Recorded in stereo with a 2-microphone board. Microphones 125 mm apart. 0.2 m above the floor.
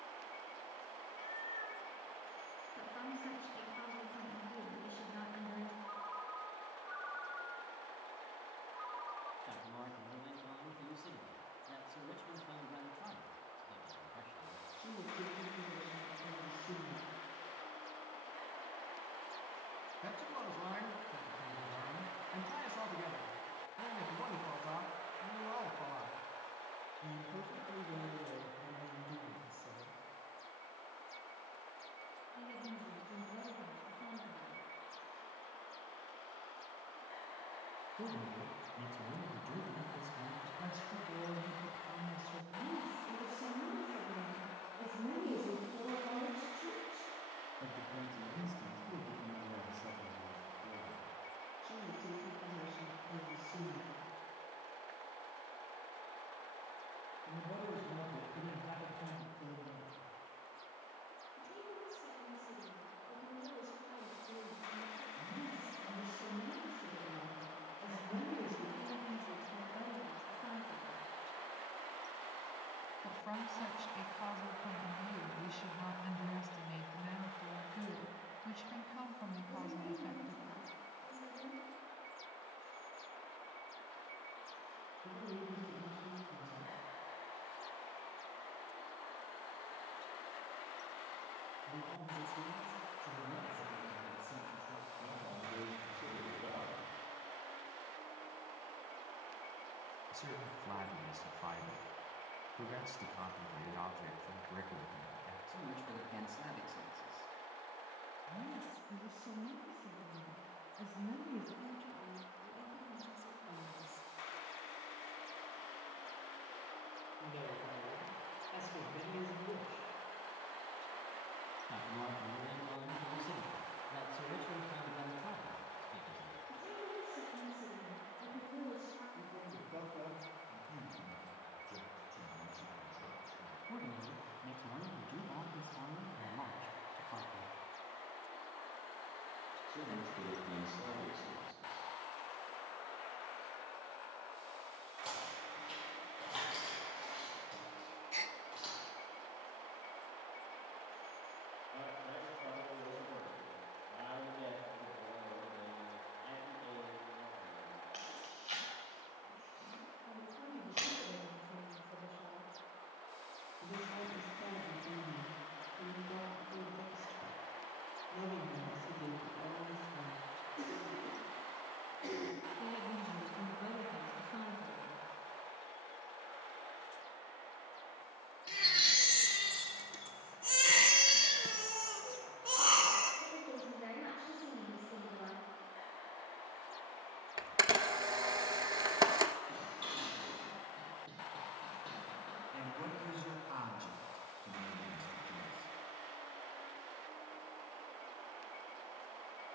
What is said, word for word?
To find such deposits in India, you should not invent. Doctor Mark really gone with lucidity. That Sir Richmond found rather trying, but that impression. Some of the people that I've ever seen. Cut your clothesline, said the painted gentleman, and tie us all together. And if one falls off, we'll all fall off. He perfectly well aware what I am doing, sir. Take it easy. Drink water first before diving. Furthermore, next morning the journey up this mountain. As for boring you could promise her. Yes, or someone for boring. As many as a four-large church. At the planting instant, we would not let second work boring. She may take no possession very soon. No butter is wanted, give me half a pint of cold milk. The table is set lucidity, with Marilla's proudest ladies in the pit. Yes, or so many, Sir Galahad. As many as we can easily find otherwise account for. But from such a causal point of view, we should not underestimate the manifold good which can come from the causal effect of that. Ask again. Will the ladies to introduce themselves? The ones upstairs? So yes, if you can consent. All goes perfectly well. A certain flabbiness of fiber prevents the contemplated object from gripping him, and so much for the Pan-Slavic sauces. Yes, ever so many, Sir Galahad. As many as come to all, whoever wants a surprise. No hurry. Ask as many as you wish. Doctor Mark really gone with lucidity. That Sir Richmond found rather trying, but does not. The table is set lucidity, with Marilla's pride. We're going to Buck-Buck, and you do not object to music in church. Accordingly, next morning we do off this fine and march to Kharkiv. So much for the Pan-Slavic sauces. But fresh trouble was averted by the death of the poor old dame at the age of ninety. Oh, plenty of shipbuilding training for the Shah. His heart was sadly beating, for he thought poor Dexter, knowing her as he did with all his heart. He had leisure to think of other things besides the war. It pleased me very much to see you, Miss Theodora. And what was your object? Demanded Mister Peace.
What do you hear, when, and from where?
1.0 s a cat meowing: 70° right (ahead or behind), 0.9 m
2.8 s a woman speaking: 15° left (ahead or behind), 2.5 m
5.8 s a ringtone: 10° right (ahead or behind), 0.9 m
9.5 s a man speaking: 10° right (ahead or behind), 1.2 m
14.8 s a woman speaking: 40° left (ahead or behind), 4.5 m
20.0 s a man speaking: 15° right (ahead or behind), 1.5 m
27.0 s a woman speaking: 50° right (ahead or behind), 2.5 m
32.4 s a woman speaking: 45° left (ahead or behind), 2.5 m
38.0 s a man speaking: 55° right (ahead or behind), 2.5 m
40.5 s a woman speaking: 15° right (ahead or behind), 1.2 m
42.5 s a woman speaking: 25° right (ahead or behind), 5 m
47.6 s a man speaking: 65° right (ahead or behind), 2.5 m
51.6 s a woman speaking: 5° right (ahead or behind), 2.5 m
57.3 s a man speaking: 60° left (ahead or behind), 2.5 m
61.4 s a woman speaking: 70° left (ahead or behind), 5 m
65.2 s a woman speaking: 15° left (ahead or behind), 6.5 m
68.8 s a woman speaking: 25° left (ahead or behind), 1.4 m
73.0 s a woman speaking: centre (ahead or behind), 1.2 m
79.5 s a woman speaking: 20° left (ahead or behind), 2.5 m
85.0 s a man speaking: 50° right (ahead or behind), 4.5 m
91.7 s a man speaking: 15° left (ahead or behind), 4 m
95.0 s a man speaking: 75° right (ahead or behind), 5.5 m
100.1 s a man speaking: 25° right (ahead or behind), 1.1 m
105.5 s a man speaking: 5° right (ahead or behind), 1.2 m
108.3 s a woman speaking: 35° right (ahead or behind), 1.4 m
111.5 s a woman speaking: 60° right (ahead or behind), 2.5 m
117.2 s a woman speaking: 70° left (ahead or behind), 3 m
121.7 s a man speaking: 10° left (ahead or behind), 1.5 m
126.5 s a woman speaking: 15° right (ahead or behind), 3.5 m
129.2 s a man speaking: 75° right (ahead or behind), 3.5 m
130.7 s a man speaking: 25° right (ahead or behind), 4 m
133.7 s a man speaking: 15° left (ahead or behind), 1.1 m
139.7 s a man speaking: 45° right (ahead or behind), 6.5 m
145.0 s knocking: 10° right (ahead or behind), 5 m
148.1 s a gasp: 70° right (ahead or behind), 0.6 m
151.7 s a man speaking: 65° right (ahead or behind), 6.5 m
157.9 s chewing: 80° right, 4.5 m
160.1 s a woman speaking: 50° right (ahead or behind), 3.5 m
163.6 s a woman speaking: 70° left (ahead or behind), 4.5 m
170.6 s a cough: 55° right (ahead or behind), 6.5 m
172.6 s a woman speaking: 45° left (ahead or behind), 2.5 m
178.5 s a baby crying: 45° right (ahead or behind), 1.6 m
183.2 s a woman speaking: 25° left (ahead or behind), 3 m
187.4 s a camera shutter: 35° right (ahead or behind), 0.5 m
189.5 s dishes clattering: 40° right (ahead or behind), 4 m
192.5 s a man speaking: 45° right (ahead or behind), 1.8 m